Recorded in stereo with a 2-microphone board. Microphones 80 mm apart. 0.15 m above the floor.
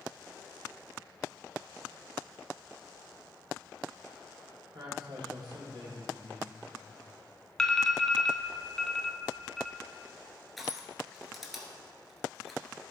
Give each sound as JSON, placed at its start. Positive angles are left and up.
{"t": 4.8, "sound": "a man speaking", "side_deg": -70, "distance_m": 3.5}
{"t": 7.6, "sound": "an alarm", "side_deg": 5, "distance_m": 1.1}
{"t": 10.6, "sound": "crushing", "side_deg": 0, "distance_m": 1.6}